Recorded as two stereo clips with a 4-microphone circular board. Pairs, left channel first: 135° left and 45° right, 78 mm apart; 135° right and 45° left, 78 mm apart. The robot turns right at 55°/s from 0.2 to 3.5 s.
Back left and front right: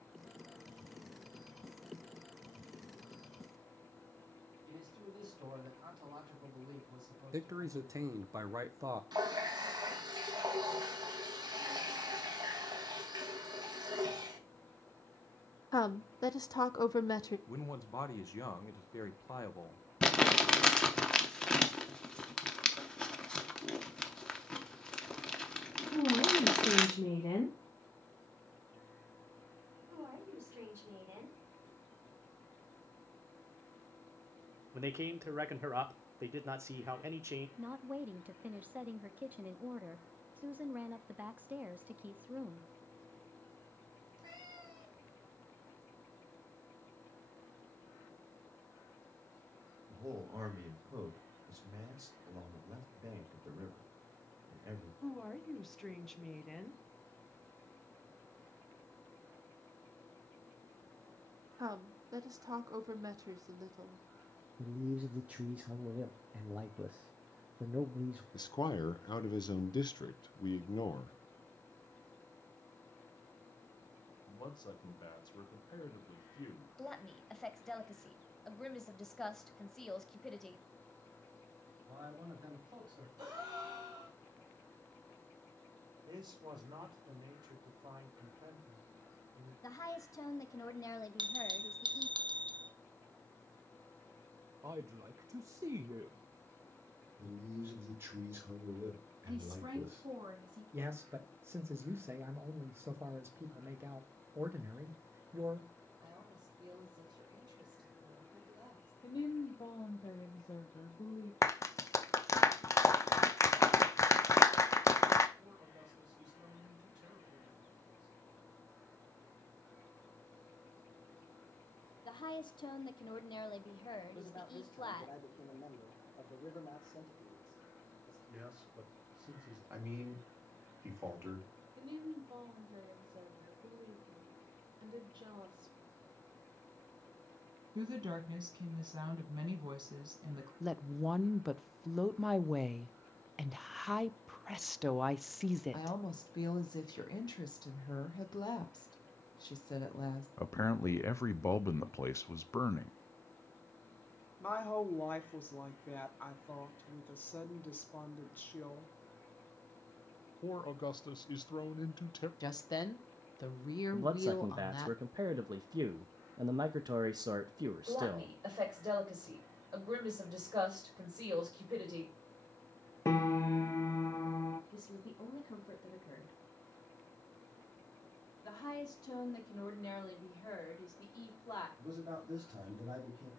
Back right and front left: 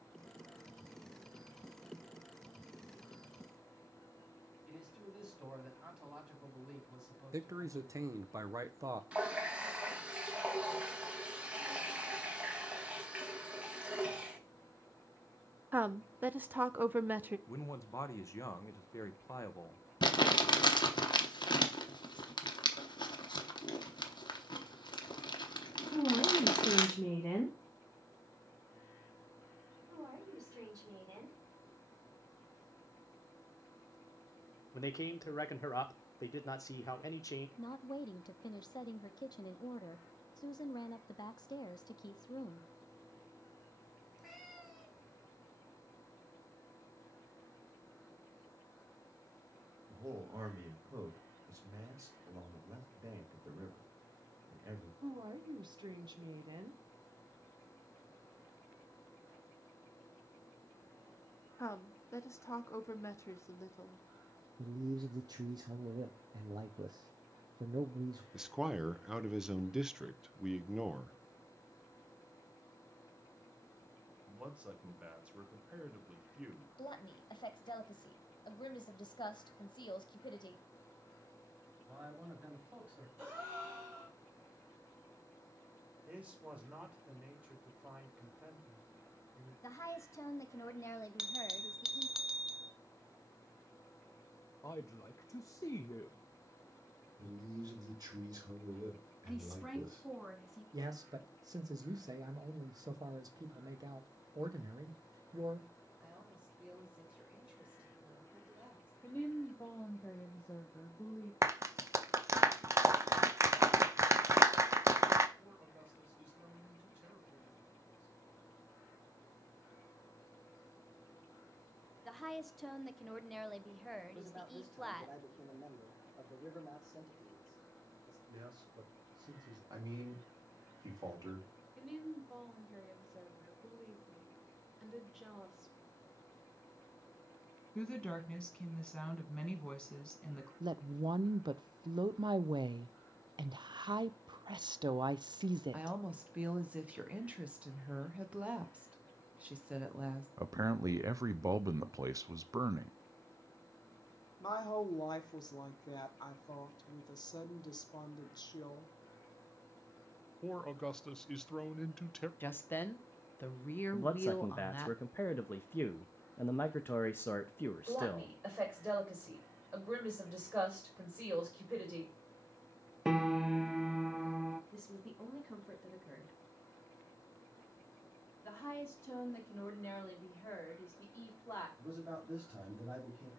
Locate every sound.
4.7 s a man speaking: 30° right, 3 m
7.3 s a man speaking: straight ahead, 0.8 m
9.1 s a running tap: 25° right, 1.1 m
15.7 s a woman speaking: 110° left, 0.5 m
17.5 s a man speaking: straight behind, 0.7 m
20.0 s crumpling: 145° right, 0.9 m
25.9 s a woman speaking: 160° left, 2.0 m
29.9 s a woman speaking: 10° left, 4.5 m
34.7 s a man speaking: 95° right, 0.9 m
37.6 s a woman speaking: 110° right, 0.7 m
44.0 s a cat meowing: 40° right, 2.5 m
49.9 s a man speaking: straight ahead, 2 m
55.0 s a woman speaking: 50° left, 1.2 m
61.6 s a woman speaking: 85° right, 0.8 m
64.6 s a man speaking: 25° left, 0.7 m
68.3 s a man speaking: 130° left, 0.7 m
74.3 s a man speaking: 120° left, 1.4 m
76.8 s a woman speaking: 140° right, 1.3 m
81.9 s a man speaking: 20° right, 5.5 m
83.2 s a gasp: 15° right, 5 m
86.1 s a man speaking: 25° right, 2.5 m
89.6 s a woman speaking: straight behind, 1.2 m
91.2 s a bell: 35° right, 0.7 m
94.6 s a man speaking: 85° right, 0.5 m
97.2 s a man speaking: 15° left, 4.5 m
99.3 s a woman speaking: 40° right, 2.5 m
100.7 s a man speaking: 15° left, 1.3 m
106.0 s a woman speaking: 25° right, 5.5 m
109.0 s a woman speaking: 165° left, 0.9 m
111.4 s a clap: 90° left, 0.8 m
115.4 s a man speaking: 20° right, 5 m
122.0 s a woman speaking: 135° left, 0.8 m
124.1 s a man speaking: 135° left, 3 m
128.3 s a man speaking: 30° left, 2 m
129.7 s a man speaking: 10° left, 3 m
131.8 s a woman speaking: 40° right, 1.8 m
137.8 s a woman speaking: 55° right, 1.7 m
140.6 s a woman speaking: 45° left, 0.5 m
145.7 s a woman speaking: 120° left, 0.9 m
150.4 s a man speaking: 85° left, 0.5 m
154.4 s a woman speaking: 160° right, 1.1 m
160.4 s a man speaking: 145° left, 0.7 m
162.4 s a woman speaking: 165° left, 0.8 m
163.9 s a man speaking: 75° right, 0.6 m
167.9 s a woman speaking: 15° right, 4.5 m
173.1 s a piano: 125° left, 0.6 m
174.7 s a woman speaking: 140° left, 2.5 m
178.4 s a woman speaking: 170° left, 2.5 m
181.8 s a man speaking: 20° right, 4.5 m